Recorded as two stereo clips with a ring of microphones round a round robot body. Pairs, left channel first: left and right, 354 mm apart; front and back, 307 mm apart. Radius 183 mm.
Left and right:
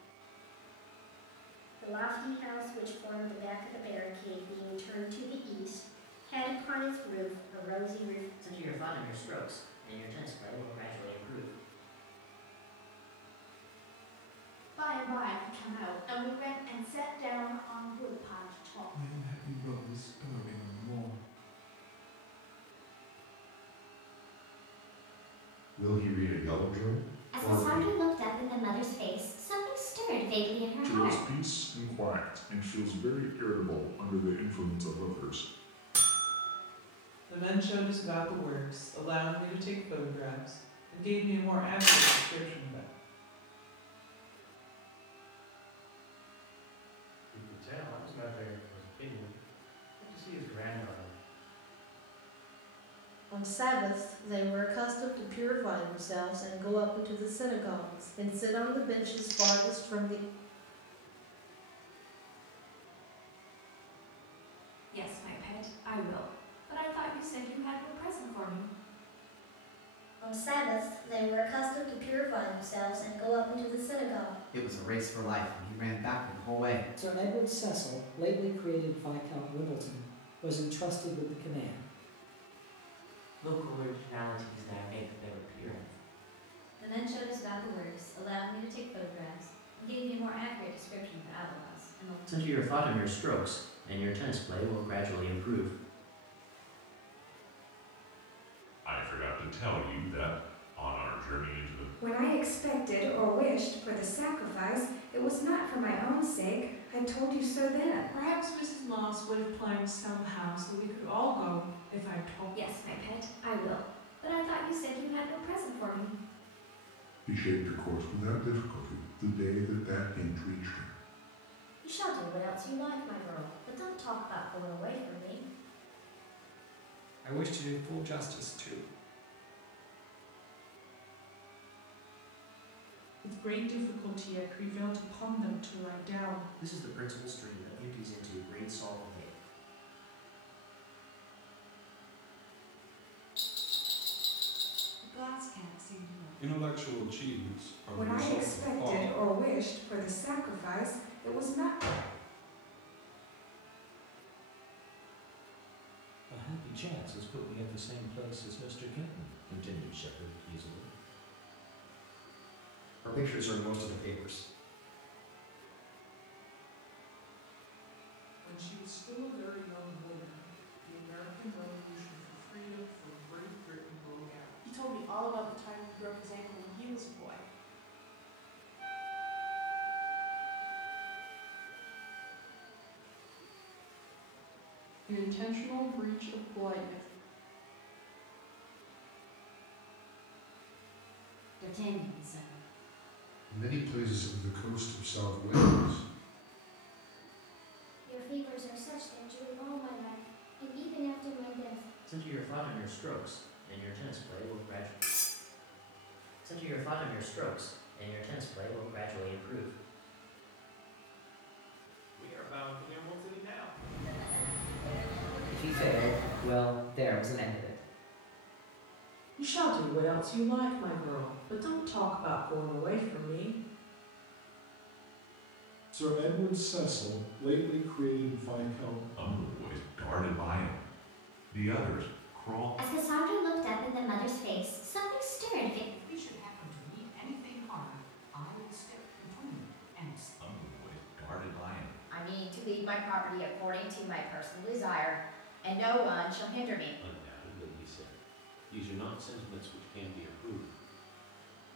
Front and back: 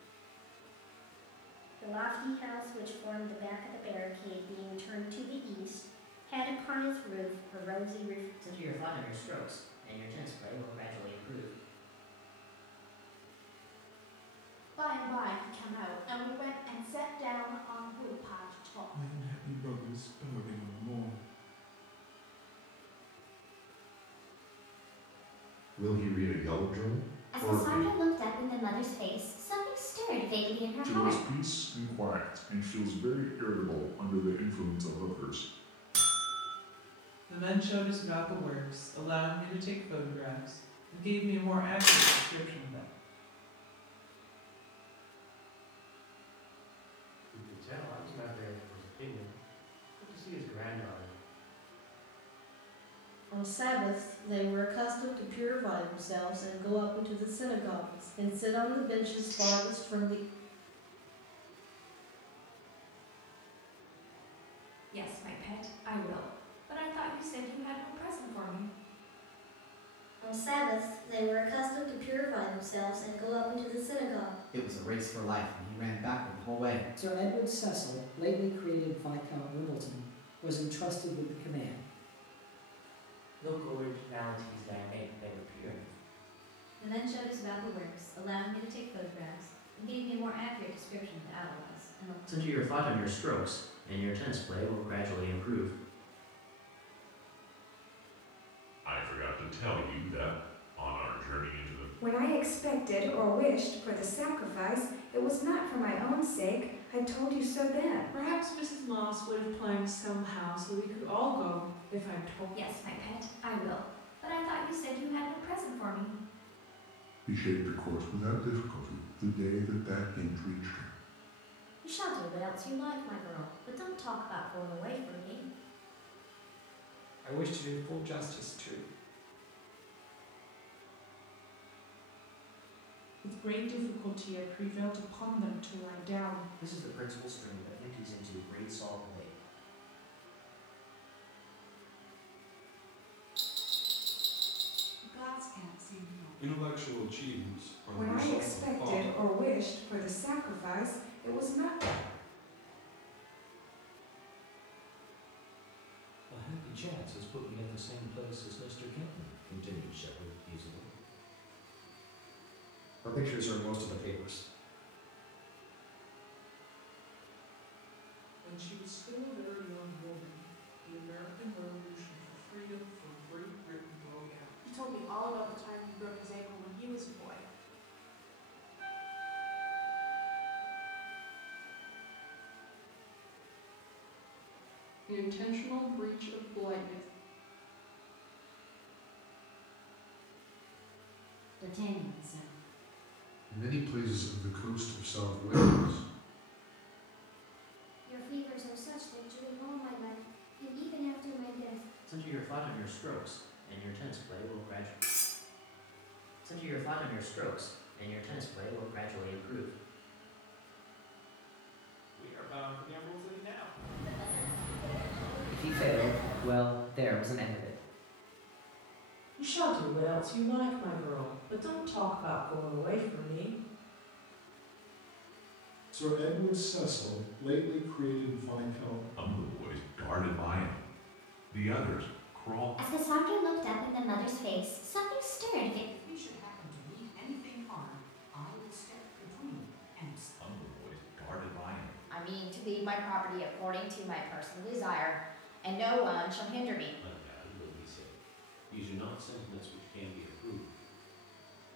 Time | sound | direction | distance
1.8 | a woman speaking | 100° left | 0.9 m
8.4 | a man speaking | 140° left | 0.9 m
14.8 | a woman speaking | 60° left | 1.2 m
18.9 | a man speaking | 110° left | 1.3 m
25.8 | a man speaking | 85° left | 0.9 m
27.3 | a woman speaking | 60° right | 1.1 m
30.8 | a man speaking | 125° left | 0.7 m
35.9 | a buzzer | 170° right | 0.7 m
37.3 | a woman speaking | 140° left | 1.6 m
41.8 | crumpling | 25° left | 1.0 m
47.3 | a man speaking | 70° left | 1.4 m
53.3 | a woman speaking | 155° right | 0.8 m
59.2 | tearing paper | 80° right | 0.6 m
64.9 | a woman speaking | 130° left | 1.6 m
70.2 | a woman speaking | 135° left | 1.8 m
74.5 | a man speaking | 100° left | 1.5 m
77.0 | a man speaking | 30° left | 0.9 m
83.4 | a woman speaking | 120° left | 1.7 m
86.8 | a woman speaking | 130° left | 1.2 m
92.3 | a man speaking | 100° right | 1.3 m
98.8 | a man speaking | 130° left | 1.9 m
102.0 | a woman speaking | 45° left | 1.2 m
108.1 | a woman speaking | 140° left | 2.0 m
112.5 | a woman speaking | 40° left | 1.6 m
117.3 | a man speaking | 120° left | 0.7 m
121.8 | a woman speaking | 90° left | 1.3 m
127.2 | a man speaking | 85° right | 0.8 m
133.2 | a woman speaking | 55° left | 0.9 m
136.6 | a man speaking | 95° right | 0.8 m
143.4 | a bell | 125° left | 0.6 m
145.0 | a woman speaking | 40° right | 1.0 m
146.4 | a man speaking | straight ahead | 1.1 m
148.0 | a woman speaking | 125° left | 1.6 m
151.8 | a gunshot | 70° left | 1.6 m
156.3 | a man speaking | 40° right | 0.8 m
163.0 | a man speaking | 70° left | 1.3 m
168.4 | a woman speaking | 130° left | 1.9 m
174.7 | a woman speaking | 95° right | 0.8 m
178.8 | a flute | 125° right | 0.9 m
185.1 | a woman speaking | 15° right | 0.8 m
191.6 | a woman speaking | 135° left | 1.0 m
193.5 | a man speaking | 100° left | 1.4 m
195.5 | breathing | 100° left | 0.6 m
198.1 | a woman speaking | 25° left | 1.1 m
202.1 | a man speaking | 25° left | 0.8 m
205.0 | cutlery clinking | 80° left | 1.0 m
206.4 | a man speaking | 40° left | 1.4 m
212.2 | a man speaking | 60° left | 1.4 m
213.8 | laughter | 80° left | 0.7 m
215.5 | a man speaking | 105° left | 0.9 m
219.4 | a woman speaking | 130° right | 1.2 m
225.9 | a man speaking | 10° right | 1.2 m
229.2 | a man speaking | 85° left | 1.7 m
232.8 | a woman speaking | 65° left | 1.2 m
235.9 | a woman speaking | 75° left | 1.9 m
240.4 | a man speaking | 75° left | 1.8 m
242.1 | a woman speaking | 85° left | 0.9 m
247.0 | a man speaking | 10° left | 1.0 m